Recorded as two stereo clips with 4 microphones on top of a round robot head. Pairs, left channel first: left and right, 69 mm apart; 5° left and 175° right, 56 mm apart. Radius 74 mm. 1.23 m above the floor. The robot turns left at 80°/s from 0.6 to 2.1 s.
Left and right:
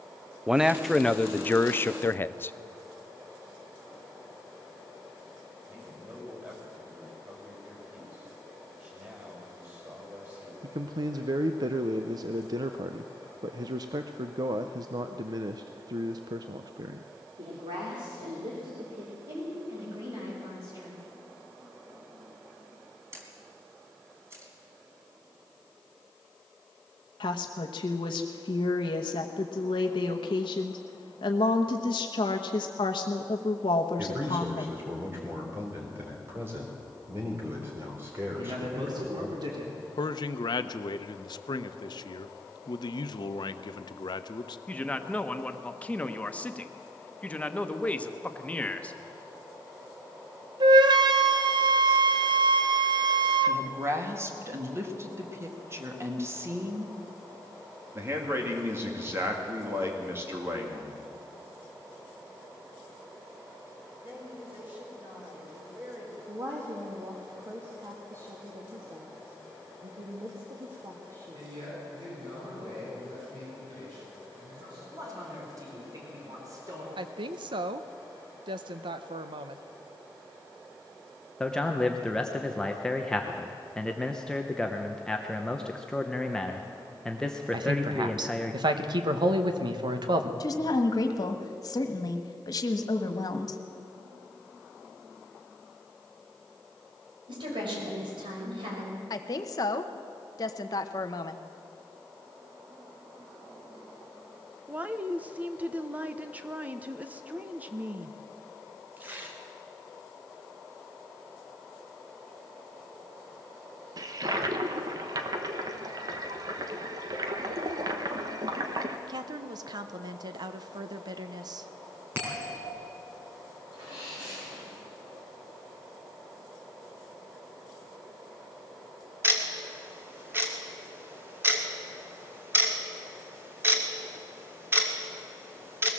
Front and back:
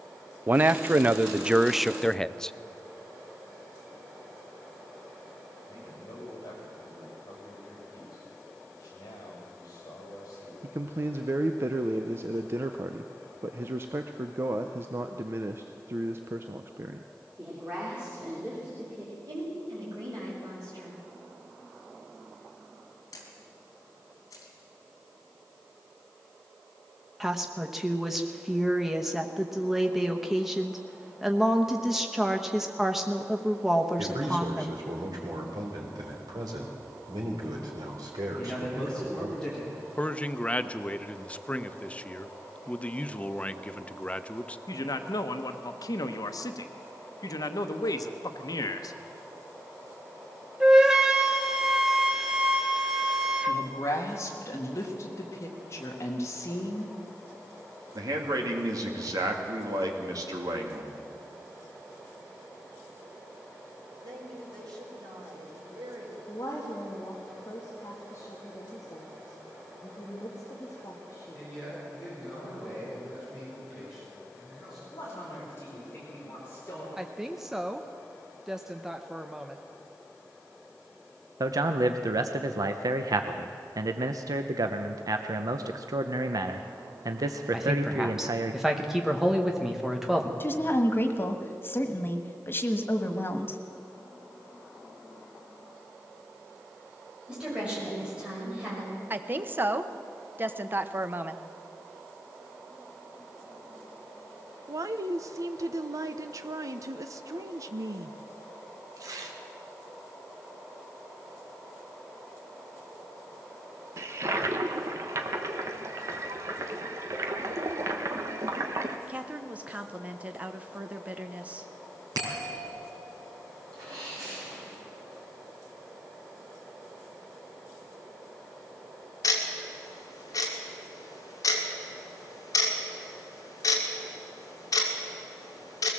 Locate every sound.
0.5 s a man speaking: 165° right, 0.6 m; by 2.5 s 75° left, 0.6 m
5.7 s a man speaking: 30° right, 7.5 m
10.6 s a man speaking: 125° right, 0.6 m
17.4 s a woman speaking: 100° right, 3 m
19.3 s a woman speaking: 140° right, 8.5 m
23.1 s a camera shutter: 40° right, 3.5 m
27.2 s a woman speaking: 100° left, 1.0 m
34.0 s a man speaking: 155° right, 3.5 m
38.3 s a man speaking: 75° right, 3.5 m
40.0 s a man speaking: 75° left, 0.9 m
44.7 s a man speaking: 20° left, 1.1 m
50.6 s a flute: 95° right, 0.8 m
53.5 s a woman speaking: 40° right, 2.5 m
58.0 s a man speaking: 150° right, 2.5 m
64.0 s a woman speaking: 160° right, 5 m
66.3 s a woman speaking: 45° right, 2.5 m
71.3 s a man speaking: 95° right, 9.5 m
74.9 s a man speaking: 55° right, 4.5 m
77.0 s a woman speaking: 90° right, 0.7 m
81.4 s a man speaking: 170° left, 0.8 m
87.5 s a man speaking: 90° right, 1.5 m
90.4 s a woman speaking: 55° left, 1.4 m
97.3 s a woman speaking: 100° right, 6 m
99.1 s a woman speaking: 130° left, 1.0 m
104.7 s a woman speaking: 160° right, 0.9 m
109.0 s tearing paper: 155° right, 1.8 m
114.0 s a toilet flushing: 130° right, 1.1 m
119.1 s a woman speaking: 110° right, 1.0 m
122.2 s a bell: 155° right, 4 m
123.7 s a sneeze: 135° right, 6.5 m
129.2 s ticking: 35° right, 2.0 m